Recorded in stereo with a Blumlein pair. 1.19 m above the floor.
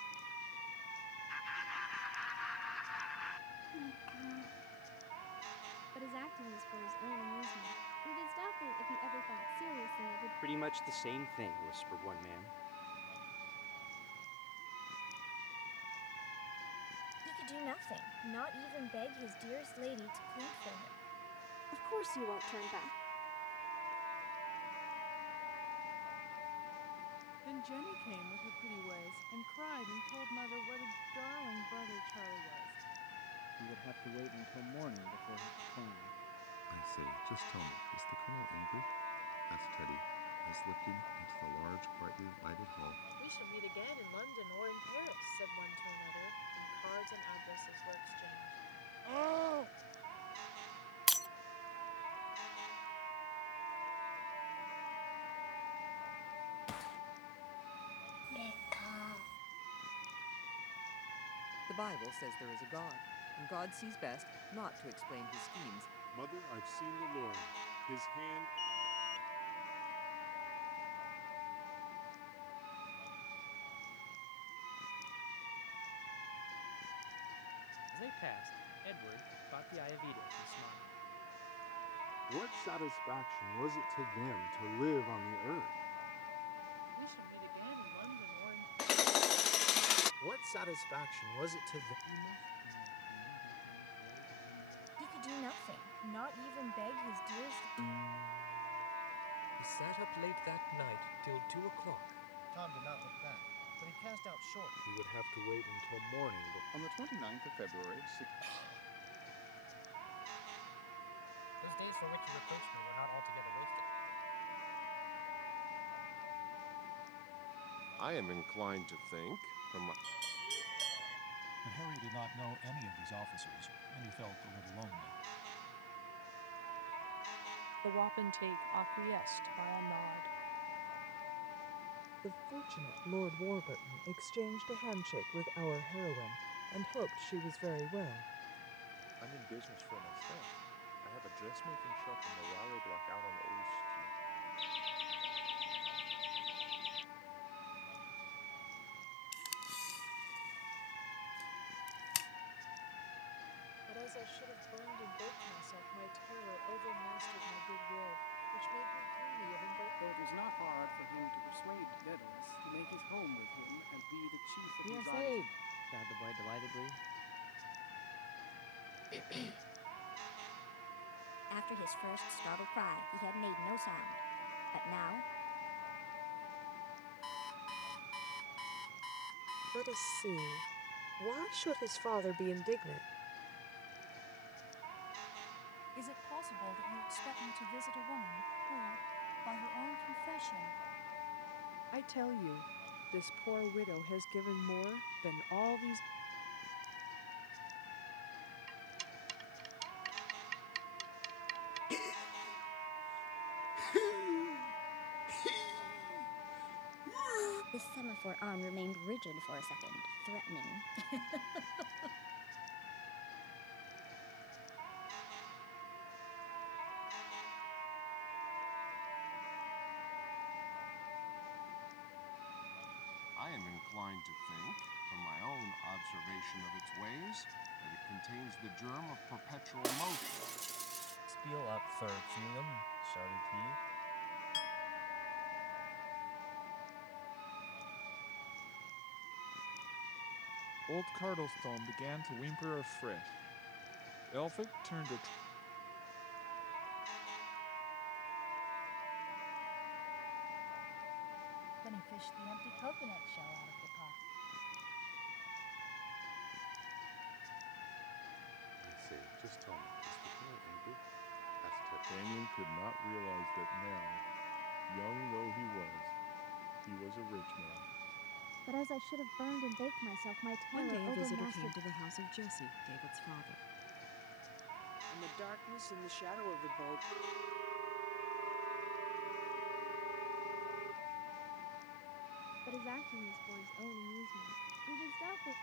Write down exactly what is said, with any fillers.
But his acting is for his own amusement, and it is doubtful if he ever thought seriously it would... Pretty much the same thing, whispered one man. He could do nothing, not even beg his dearest lady to plead for him. Of course you won't turn back. Then Jenny came with her pretty ways and cried and told Mother what a darling brother Charlie was. He would have to wait until morning before he could climb. I say, just tell me, is the Colonel angry? Asked Teddy, as lifting into the large, brightly lighted hall. We shall meet again in London or in Paris, said one to another, and cards and addresses were exchanged. Oh! The Bible says there is a God, and God sees best not to explain his schemes. Mother, I've seen the Lord. His hand... As they passed, Edward caught the eye of Edith and smiled. What satisfaction was it to them to live on the earth? We shall meet again in London or in... What satisfaction was it to them? He could do nothing, not even beg his dearest... He sat up late that night till two o'clock. Tom did not look back, but he cast out short. He would have to wait until morning. But on the twenty-ninth of February, six... Those days for which you reproached me were not altogether wasted. I am inclined to think, from my... But Harry did not know any of these officers, and he felt a little lonely. The wapentake acquiesced by a nod. The fortunate Lord Warburton exchanged a handshake with our heroine, and hoped she was very well. I'm in business for myself. I have a dressmaking shop in the railway block out on Old Street. As I should have burned and baked myself, my terror overmastered my goodwill, which made me greedy of embark. Though it was not hard for him to persuade Daedalus to make his home with him and be the chief of his army. We are saved, shouted the boy delightedly. After his first startled cry, he had made no sound. But now... Let us see. Why should his father be indignant? Is it possible that you expect me to visit a woman who, by her own confession... I tell you, this poor widow has given more than all these... His semaphore arm remained rigid for a second, threatening. I am inclined to think, from my own observation of its ways, that it contains the germ of perpetual motion. Spiel up, Third Phelim, shouted he. Old Cardlestone began to whimper afresh. Elphick turned to... Then he fished the empty coconut shell out of the pot. I say, just tell me, is the Colonel angry? Asked Ted. Daniel could not realize that now, young though he was, he was a rich man. But as I should have burned and baked myself, my terror overmastered... One day a visitor came to the house of Jesse, David's father. In the darkness and the shadow of the boat... But his acting is for his own amusement, and it is doubtful...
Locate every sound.
1.3 s laughter: 5° left
3.5 s a child speaking: 45° left
6.0 s a woman speaking: 10° right
10.4 s a man speaking: 5° left
17.2 s a woman speaking: 30° left
21.7 s a woman speaking: 10° left
27.4 s a woman speaking: 30° left
33.6 s a man speaking: 45° left
36.7 s a man speaking: 60° left
43.2 s a woman speaking: 70° left
49.0 s a scream: 50° right
51.1 s breaking glass: straight ahead
56.7 s a gunshot: 30° left
58.2 s a child speaking: 35° left
61.7 s a woman speaking: 15° left
66.1 s a man speaking: 10° right
68.6 s an alarm: 35° left
77.9 s a man speaking: 60° left
82.3 s a man speaking: 15° left
87.0 s a woman speaking: 70° right
88.8 s hammering: 30° left
90.2 s a man speaking: 10° left
92.0 s a man speaking: 70° left
95.0 s a woman speaking: 15° right
97.8 s a guitar: 35° left
99.6 s a man speaking: 65° left
102.5 s a man speaking: 40° right
104.8 s a man speaking: 60° left
106.7 s a man speaking: 35° right
108.4 s breathing: 50° right
111.6 s a man speaking: 70° left
118.0 s a man speaking: 30° right
120.0 s a bell: 25° right
121.6 s a man speaking: 15° right
127.8 s a woman speaking: 65° right
132.2 s a woman speaking: 15° right
139.2 s a man speaking: 5° right
144.6 s laughter: 15° left
149.3 s tape being pulled: 40° left
153.9 s a woman speaking: 35° left
160.0 s a man speaking: 65° left
164.8 s a man speaking: 30° left
169.1 s a cough: 20° left
171.5 s a woman speaking: 65° left
177.2 s an alarm clock: 15° left
179.7 s a woman speaking: 20° right
185.9 s a woman speaking: 25° left
191.9 s a woman speaking: 65° left
198.7 s cutlery clinking: 30° right
201.9 s a gasp: 30° left
207.7 s a woman speaking: 10° left
210.9 s a giggle: 5° left
223.4 s a man speaking: 15° left
229.8 s breaking glass: 10° right
231.3 s a man speaking: straight ahead
234.5 s a clink: 45° left
240.9 s a man speaking: 10° left
251.8 s a woman speaking: 35° left
258.8 s a man speaking: 50° right
262.1 s a man speaking: 20° left
268.7 s a woman speaking: 40° right
270.7 s a woman speaking: 45° left
275.1 s a woman speaking: 35° right
277.1 s a ringtone: 50° right
282.7 s a woman speaking: 30° left